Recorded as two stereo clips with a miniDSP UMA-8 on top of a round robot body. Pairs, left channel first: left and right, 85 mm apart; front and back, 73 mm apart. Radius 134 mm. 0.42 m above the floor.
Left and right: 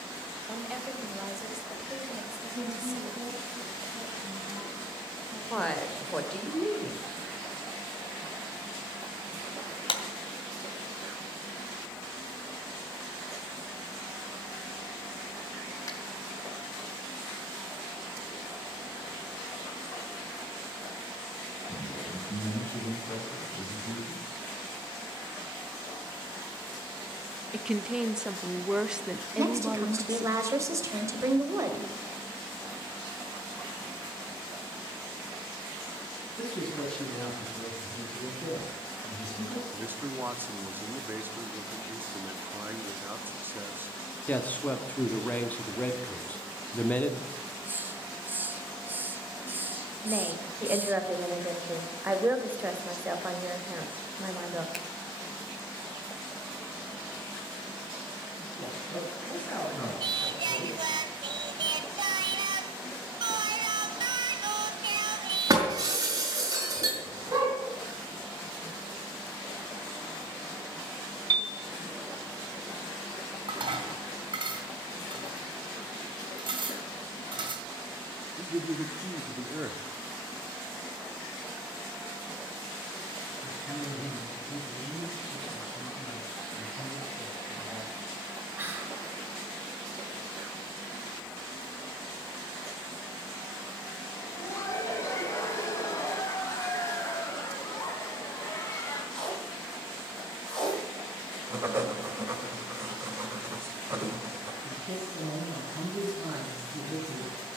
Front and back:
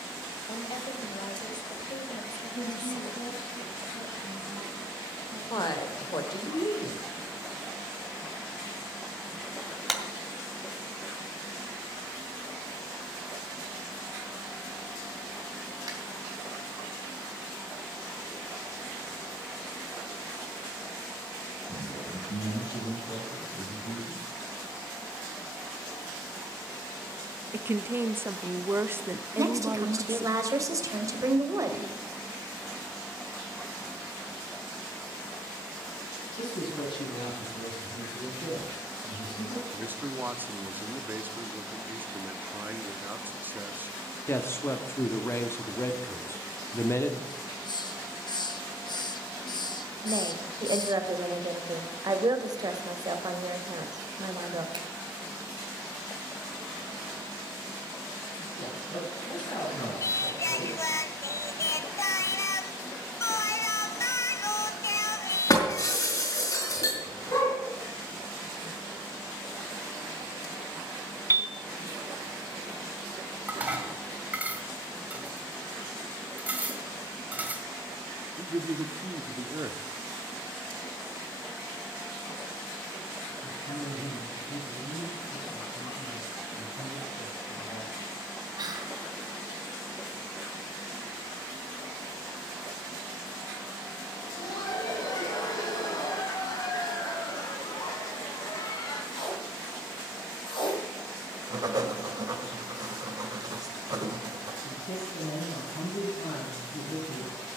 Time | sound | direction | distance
0.5 | a woman speaking | 5° right | 2.5 m
2.5 | a woman speaking | 35° right | 6 m
5.5 | a woman speaking | 10° left | 2 m
9.9 | a clap | 90° left | 2 m
15.9 | a finger snap | 135° left | 4.5 m
21.7 | a man speaking | 25° left | 6 m
27.5 | a woman speaking | 165° right | 0.8 m
29.4 | a woman speaking | 145° right | 2.5 m
36.4 | a man speaking | 10° left | 5.5 m
39.7 | a man speaking | 140° right | 1.3 m
44.3 | a man speaking | 30° left | 1.5 m
47.3 | a hiss | 20° right | 1.2 m
50.0 | a woman speaking | 160° right | 2 m
54.7 | a finger snap | straight behind | 2.5 m
58.6 | a man speaking | 15° left | 7 m
60.0 | singing | 55° right | 0.5 m
65.5 | breaking glass | 40° right | 5 m
71.3 | a piano | 125° right | 3 m
73.5 | dishes clattering | 115° right | 3 m
78.4 | a man speaking | 150° right | 1.2 m
83.4 | a man speaking | 10° left | 4.5 m
88.6 | whispering | 155° right | 4 m
94.2 | laughter | 35° left | 4 m
99.1 | tape being pulled | 10° left | 5 m
101.5 | writing | 150° right | 2.5 m
104.6 | a man speaking | 20° right | 8.5 m